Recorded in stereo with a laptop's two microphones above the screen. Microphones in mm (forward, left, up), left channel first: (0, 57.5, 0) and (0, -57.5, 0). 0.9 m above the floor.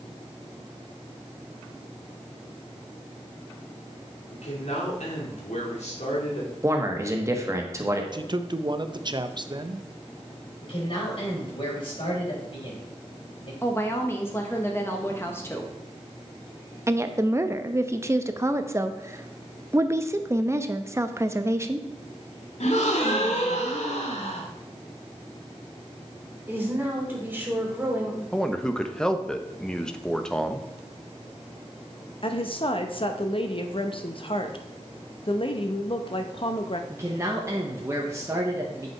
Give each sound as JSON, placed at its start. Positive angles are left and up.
{"t": 4.3, "sound": "a man speaking", "side_deg": 75, "distance_m": 2.5}
{"t": 6.6, "sound": "a man speaking", "side_deg": -25, "distance_m": 1.0}
{"t": 8.1, "sound": "a man speaking", "side_deg": -40, "distance_m": 0.5}
{"t": 10.6, "sound": "a man speaking", "side_deg": 50, "distance_m": 4.5}
{"t": 13.6, "sound": "a woman speaking", "side_deg": 20, "distance_m": 1.1}
{"t": 16.9, "sound": "a woman speaking", "side_deg": -25, "distance_m": 0.8}
{"t": 22.6, "sound": "a gasp", "side_deg": 75, "distance_m": 1.2}
{"t": 26.5, "sound": "a woman speaking", "side_deg": -20, "distance_m": 3.0}
{"t": 28.3, "sound": "a man speaking", "side_deg": 5, "distance_m": 0.8}
{"t": 32.2, "sound": "a woman speaking", "side_deg": 50, "distance_m": 0.9}
{"t": 36.9, "sound": "a man speaking", "side_deg": -25, "distance_m": 1.1}